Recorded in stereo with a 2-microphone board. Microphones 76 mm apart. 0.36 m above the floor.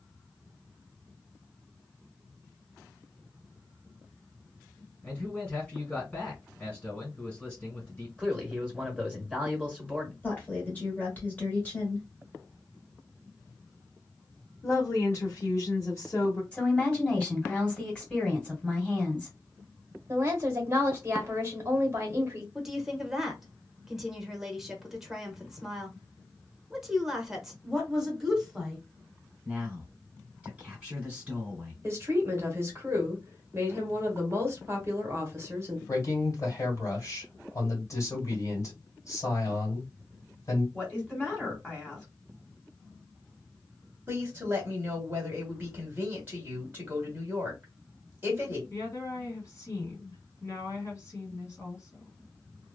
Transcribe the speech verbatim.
And who went after you got back? Asked Owen, who was listening with the deep... Clearly, he was one of those invaluable subordinates. Thoughtfully, the Jew rubbed his dirty chin. Lovely interfusions of sober... So imagination crowns the experience of my hands. The Lancers acknowledged the apparition only by an increase. What do you think of that? Continued her ladyship with a triumphant smile. What do you laugh at? What was a goose like? Now, to capture the stowaway. His treatment of his crew made him one of the most popular officers in... Breaking the hairbrush on the disobedient scion, then... What is the matter, I asked. Please to let me know whether it would be convenient to you to go to New York. If it is... The other I have seen. Now I have seen this also.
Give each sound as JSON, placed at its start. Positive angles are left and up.
{"t": 5.0, "sound": "a man speaking", "side_deg": 15, "distance_m": 1.8}
{"t": 8.2, "sound": "a man speaking", "side_deg": -5, "distance_m": 1.3}
{"t": 10.2, "sound": "a woman speaking", "side_deg": 25, "distance_m": 1.6}
{"t": 14.6, "sound": "a woman speaking", "side_deg": 30, "distance_m": 1.1}
{"t": 16.5, "sound": "a woman speaking", "side_deg": 15, "distance_m": 1.7}
{"t": 20.1, "sound": "a woman speaking", "side_deg": -35, "distance_m": 1.3}
{"t": 22.6, "sound": "a woman speaking", "side_deg": -5, "distance_m": 0.9}
{"t": 27.6, "sound": "a woman speaking", "side_deg": -5, "distance_m": 1.4}
{"t": 29.4, "sound": "a man speaking", "side_deg": -15, "distance_m": 1.7}
{"t": 31.8, "sound": "a woman speaking", "side_deg": -35, "distance_m": 1.3}
{"t": 35.9, "sound": "a man speaking", "side_deg": 45, "distance_m": 1.7}
{"t": 40.7, "sound": "a woman speaking", "side_deg": 5, "distance_m": 1.4}
{"t": 44.1, "sound": "a woman speaking", "side_deg": -20, "distance_m": 1.3}
{"t": 48.7, "sound": "a woman speaking", "side_deg": 40, "distance_m": 1.6}